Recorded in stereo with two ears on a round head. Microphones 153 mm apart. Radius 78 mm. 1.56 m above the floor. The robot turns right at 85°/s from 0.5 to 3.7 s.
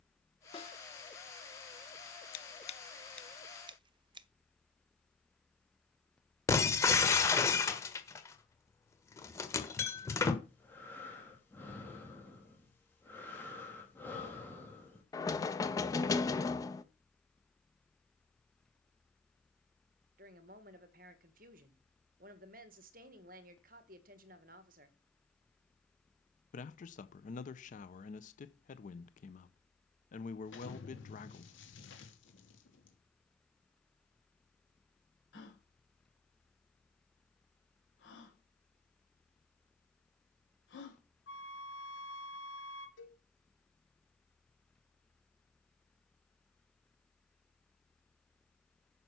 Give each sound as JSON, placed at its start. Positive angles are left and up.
{"t": 0.5, "sound": "a snare drum", "side_deg": 30, "distance_m": 1.4}
{"t": 2.3, "sound": "scissors", "side_deg": 55, "distance_m": 0.6}
{"t": 6.5, "sound": "breaking glass", "side_deg": 15, "distance_m": 1.5}
{"t": 10.4, "sound": "breathing", "side_deg": 10, "distance_m": 3.5}
{"t": 15.1, "sound": "knocking", "side_deg": 20, "distance_m": 0.8}
{"t": 20.2, "sound": "a woman speaking", "side_deg": -50, "distance_m": 1.6}
{"t": 26.5, "sound": "a man speaking", "side_deg": 50, "distance_m": 0.9}
{"t": 30.4, "sound": "an explosion", "side_deg": 75, "distance_m": 2.5}
{"t": 35.3, "sound": "a gasp", "side_deg": 80, "distance_m": 4.0}
{"t": 41.3, "sound": "a flute", "side_deg": 70, "distance_m": 1.8}
{"t": 43.0, "sound": "a cowbell", "side_deg": 85, "distance_m": 6.5}